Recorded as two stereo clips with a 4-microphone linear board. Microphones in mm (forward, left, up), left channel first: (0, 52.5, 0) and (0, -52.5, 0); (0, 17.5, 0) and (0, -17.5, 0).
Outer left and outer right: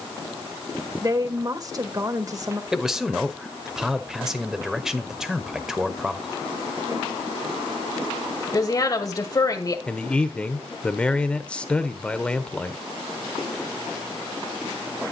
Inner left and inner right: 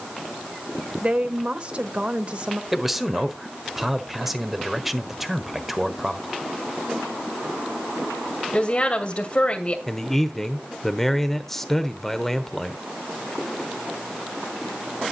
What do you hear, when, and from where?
1.0 s a woman speaking: 35° right (ahead or behind), 1.1 m
2.7 s a man speaking: 5° right (ahead or behind), 1.1 m
8.5 s a woman speaking: 35° left (ahead or behind), 1.9 m
9.9 s a man speaking: 10° left (ahead or behind), 0.9 m